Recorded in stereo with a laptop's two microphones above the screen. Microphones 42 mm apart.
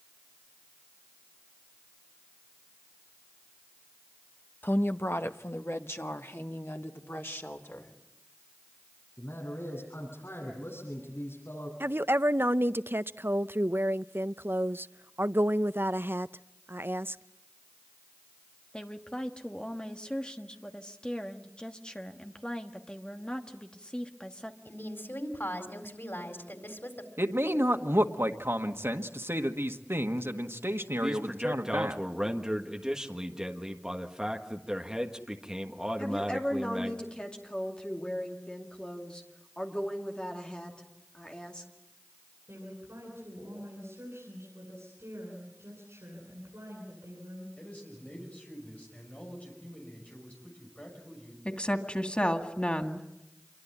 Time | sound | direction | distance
4.6 | a woman speaking | 50° left (ahead or behind) | 0.9 m
9.2 | a man speaking | 65° left (ahead or behind) | 9.5 m
11.8 | a woman speaking | 55° right (ahead or behind) | 0.5 m
18.7 | a woman speaking | 20° left (ahead or behind) | 1.3 m
24.6 | a woman speaking | 65° left (ahead or behind) | 4.5 m
27.2 | a man speaking | 65° right (ahead or behind) | 1.7 m
31.0 | a man speaking | 15° right (ahead or behind) | 1.5 m
36.0 | a woman speaking | 20° left (ahead or behind) | 2.5 m
42.5 | a woman speaking | 75° right (ahead or behind) | 9.5 m
47.6 | a man speaking | 35° left (ahead or behind) | 6 m
51.5 | a woman speaking | 25° left (ahead or behind) | 2.5 m